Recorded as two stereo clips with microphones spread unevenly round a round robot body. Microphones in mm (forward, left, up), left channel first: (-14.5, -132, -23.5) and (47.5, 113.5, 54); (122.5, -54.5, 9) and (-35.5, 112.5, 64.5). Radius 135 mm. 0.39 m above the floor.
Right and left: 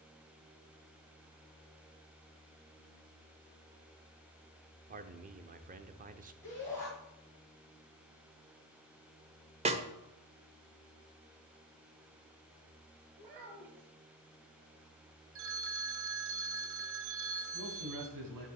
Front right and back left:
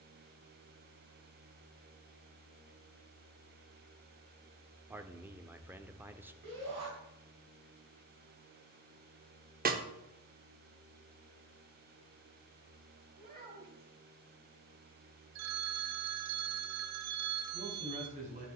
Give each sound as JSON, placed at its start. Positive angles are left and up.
{"t": 4.9, "sound": "a man speaking", "azimuth_deg": 30, "distance_m": 0.8}
{"t": 6.4, "sound": "a shout", "azimuth_deg": -175, "distance_m": 3.0}
{"t": 9.7, "sound": "a snare drum", "azimuth_deg": 145, "distance_m": 1.1}
{"t": 13.2, "sound": "a child speaking", "azimuth_deg": 80, "distance_m": 1.6}
{"t": 15.3, "sound": "a phone ringing", "azimuth_deg": 120, "distance_m": 0.7}
{"t": 17.5, "sound": "a man speaking", "azimuth_deg": 75, "distance_m": 3.5}